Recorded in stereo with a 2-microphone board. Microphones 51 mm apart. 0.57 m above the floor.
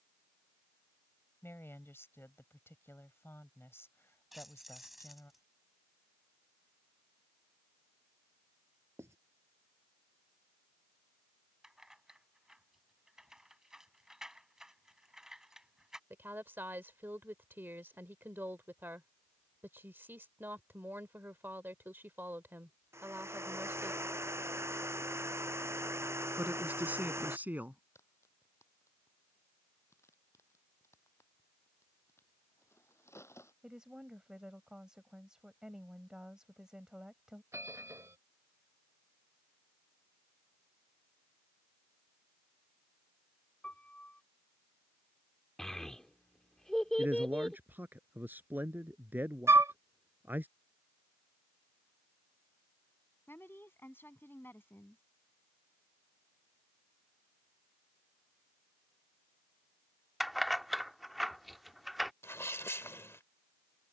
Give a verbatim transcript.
Mary understood the particular fondness that was thus general. The Caliph's eyes filled with tears, and he condoled with her, but she ceased not to mourn for her father till she followed him. Allah have mercy. But it was to save Lucille. It is wonderfully little consequence what anyone does with his intellect till... It is a large pocket of a splendid dead white. I... Remedies and strengthening medicines.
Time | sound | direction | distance
1.4 | a woman speaking | 55° left (ahead or behind) | ?
4.3 | keys jangling | 5° right (ahead or behind) | ?
9.0 | writing | 65° right (ahead or behind) | ?
11.6 | keys jangling | 10° right (ahead or behind) | ?
16.1 | a woman speaking | 45° right (ahead or behind) | ?
22.9 | a hair dryer | 60° right (ahead or behind) | ?
26.4 | a woman speaking | 35° right (ahead or behind) | ?
27.9 | a crack | 65° left (ahead or behind) | ?
33.6 | a woman speaking | 15° right (ahead or behind) | ?
37.5 | a bell | 75° right (ahead or behind) | ?
43.6 | a piano | 30° left (ahead or behind) | ?
45.6 | a child speaking | 10° left (ahead or behind) | ?
47.0 | a man speaking | 40° right (ahead or behind) | ?
49.5 | a flute | 70° right (ahead or behind) | ?
53.3 | a woman speaking | 45° left (ahead or behind) | ?
60.2 | keys jangling | centre (ahead or behind) | ?
62.2 | a sneeze | 60° left (ahead or behind) | ?